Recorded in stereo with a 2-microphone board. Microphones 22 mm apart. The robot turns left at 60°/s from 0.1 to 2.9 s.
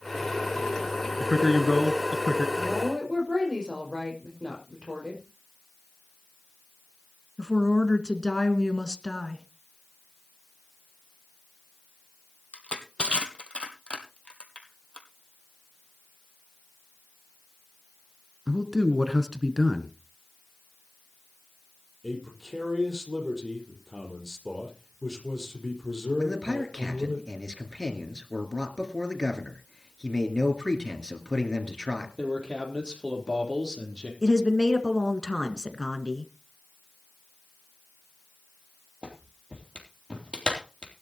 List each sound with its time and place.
1.2 s a man speaking: 125° right, 1.4 m; by 2.5 s 160° left, 1.4 m
2.6 s a woman speaking: 60° right (ahead or behind), 5 m; by 5.2 s 40° right (ahead or behind), 5 m
7.4 s a woman speaking: 30° left (ahead or behind), 1.5 m
12.5 s crushing: 55° left (ahead or behind), 2 m
18.5 s a man speaking: 10° right (ahead or behind), 1.2 m
22.0 s a man speaking: 10° left (ahead or behind), 4.5 m
26.2 s a man speaking: 35° left (ahead or behind), 2.5 m
32.2 s a man speaking: 40° left (ahead or behind), 4 m
34.2 s a woman speaking: 25° left (ahead or behind), 1.5 m
39.0 s a clap: 45° left (ahead or behind), 3.5 m